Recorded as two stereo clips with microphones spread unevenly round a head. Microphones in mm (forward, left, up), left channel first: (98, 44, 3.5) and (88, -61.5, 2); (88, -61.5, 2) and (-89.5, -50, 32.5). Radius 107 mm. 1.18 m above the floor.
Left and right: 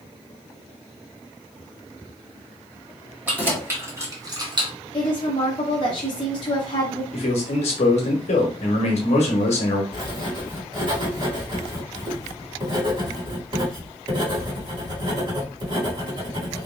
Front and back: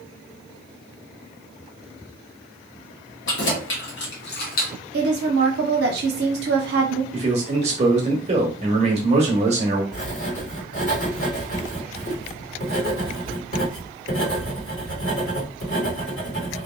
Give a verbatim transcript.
It is remarkable that she seems to have had... She feels indisposed and ill, and remains motionless in her...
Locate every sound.
3.3 s keys jangling: 20° right, 1.6 m; by 4.7 s 50° right, 0.8 m
4.9 s a woman speaking: 135° left, 0.8 m
7.1 s a man speaking: 115° left, 0.8 m
9.9 s writing: 50° right, 2.0 m